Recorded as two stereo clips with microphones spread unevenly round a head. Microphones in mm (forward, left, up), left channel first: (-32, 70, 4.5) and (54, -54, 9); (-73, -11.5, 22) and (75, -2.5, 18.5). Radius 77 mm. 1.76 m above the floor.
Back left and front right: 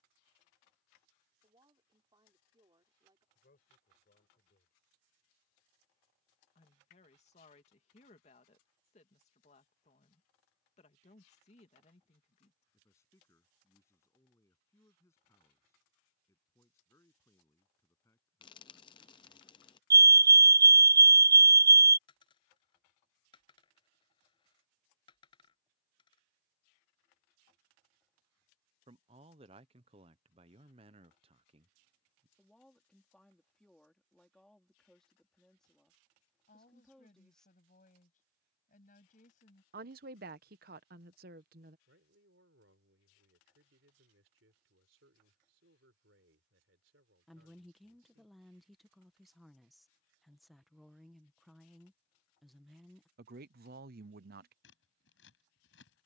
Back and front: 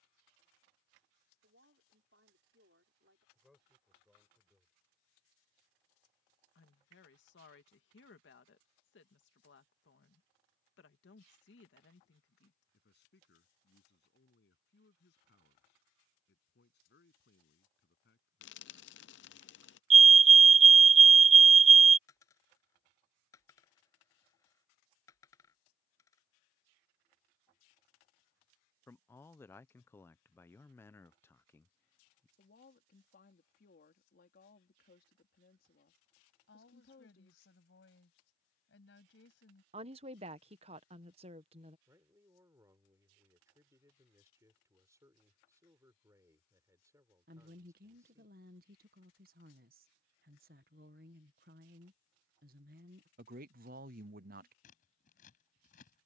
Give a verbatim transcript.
So why is it confined to fjord? Like those people gone for good. I'm very sorry to hear about it, said Mister Blackthorne, but I don't see that anything can be... If a speaker uses only a few of his powers, it points very plainly to the fact that... From all that I can collect by your manner of talking... The wall that confined the fjord, like all of the coast of the peninsula, was all was ready of... for the voyage, and now Jason... On his way back, he caught unobserved another... Rightly or wrongly, we attributed the mischief to a certain silver gray that had several... And when he came to the land, he took off his harness, and sat roaring and crying, as a man... A great volume would not...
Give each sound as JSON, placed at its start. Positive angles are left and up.
{"t": 1.4, "sound": "a woman speaking", "azimuth_deg": 10}
{"t": 3.4, "sound": "a man speaking", "azimuth_deg": 90}
{"t": 6.5, "sound": "a woman speaking", "azimuth_deg": 175}
{"t": 12.7, "sound": "a man speaking", "azimuth_deg": -160}
{"t": 18.4, "sound": "frying", "azimuth_deg": -170}
{"t": 19.9, "sound": "a fire alarm", "azimuth_deg": 5}
{"t": 22.1, "sound": "a dropped coin", "azimuth_deg": 140}
{"t": 28.9, "sound": "a man speaking", "azimuth_deg": -105}
{"t": 32.4, "sound": "a woman speaking", "azimuth_deg": -150}
{"t": 36.5, "sound": "a woman speaking", "azimuth_deg": 170}
{"t": 39.7, "sound": "a woman speaking", "azimuth_deg": -45}
{"t": 41.9, "sound": "a man speaking", "azimuth_deg": -70}
{"t": 47.3, "sound": "a woman speaking", "azimuth_deg": 35}
{"t": 53.2, "sound": "a man speaking", "azimuth_deg": -30}
{"t": 54.6, "sound": "scissors", "azimuth_deg": 140}